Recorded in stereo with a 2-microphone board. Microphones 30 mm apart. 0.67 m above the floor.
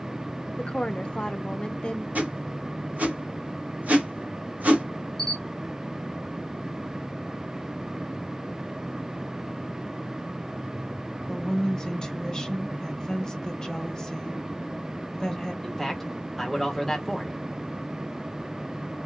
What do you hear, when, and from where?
0.6 s a woman speaking: 35° left (ahead or behind), 0.6 m
2.1 s a whoosh: 75° right (ahead or behind), 2 m
5.2 s a camera shutter: 10° left (ahead or behind), 0.7 m
11.3 s a woman speaking: 15° left (ahead or behind), 1.1 m
15.6 s a man speaking: 5° left (ahead or behind), 1.1 m